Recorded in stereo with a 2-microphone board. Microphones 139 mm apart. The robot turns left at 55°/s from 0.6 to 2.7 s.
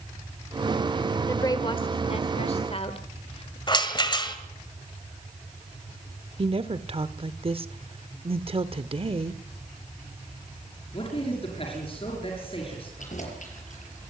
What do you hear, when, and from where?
1.3 s a woman speaking: 20° left (ahead or behind), 1.5 m; by 3.6 s 45° left (ahead or behind), 1.5 m
3.7 s a rattle: 35° left (ahead or behind), 1.8 m
6.4 s a woman speaking: 40° right (ahead or behind), 0.9 m
10.9 s a man speaking: 40° left (ahead or behind), 6 m
13.0 s keys jangling: 65° left (ahead or behind), 6 m